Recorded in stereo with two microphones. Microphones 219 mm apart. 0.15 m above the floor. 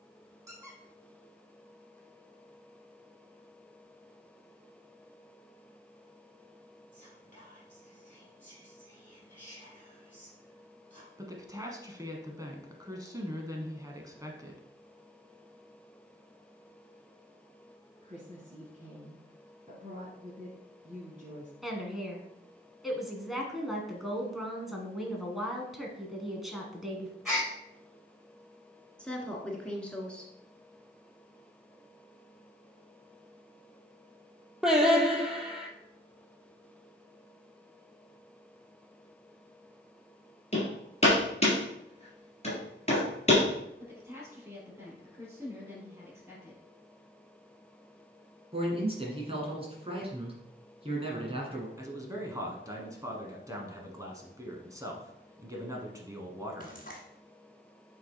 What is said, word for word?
But the catastrophe at the bank occurred sooner than he had expected. Christmas Eve came, but brought with it you, Joyce. And her hair. It was exactly like the gold bronze on the wing of a wild turkey that he had shot the day before. Serve hot with cream sauce. Sooner than he had expected. For an instant, he felt almost frightened. He remembered it afterward. As it was very hot, Diamond's father got down to have a glass of beer himself and give another to the old water man.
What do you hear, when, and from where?
0.5 s a squeak: 15° right (ahead or behind), 3 m
6.9 s whispering: 40° left (ahead or behind), 4 m
11.2 s a woman speaking: 15° right (ahead or behind), 1.0 m
18.0 s a woman speaking: 35° right (ahead or behind), 1.9 m
21.6 s a woman speaking: centre (ahead or behind), 1.4 m
27.2 s a gasp: centre (ahead or behind), 4 m
29.0 s a woman speaking: 5° left (ahead or behind), 1.6 m
34.6 s singing: 5° right (ahead or behind), 1.2 m
40.5 s hammering: 30° left (ahead or behind), 3 m
43.8 s a woman speaking: 10° right (ahead or behind), 4 m
48.5 s a man speaking: 30° right (ahead or behind), 1.5 m
51.8 s a man speaking: 15° right (ahead or behind), 1.3 m
56.6 s frying: 45° left (ahead or behind), 1.5 m